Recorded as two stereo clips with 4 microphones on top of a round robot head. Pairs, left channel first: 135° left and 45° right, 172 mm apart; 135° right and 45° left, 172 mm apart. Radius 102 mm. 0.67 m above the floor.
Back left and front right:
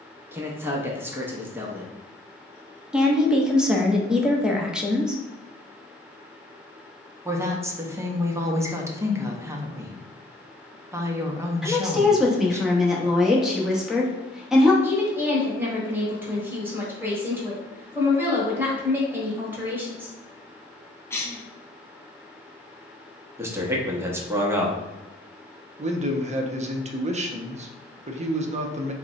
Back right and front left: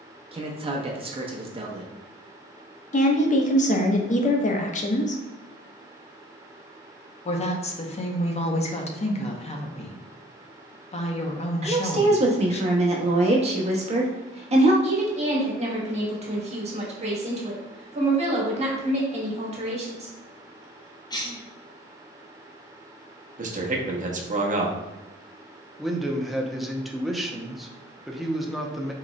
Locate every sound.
0.3 s a man speaking: 20° left, 0.7 m
2.9 s a woman speaking: 130° right, 0.6 m
7.2 s a woman speaking: 115° right, 0.6 m
11.6 s a woman speaking: 40° left, 0.9 m
14.8 s a woman speaking: 25° left, 1.4 m
21.1 s a cough: 170° right, 0.9 m
23.4 s a man speaking: 25° left, 0.8 m
25.8 s a man speaking: 40° right, 0.6 m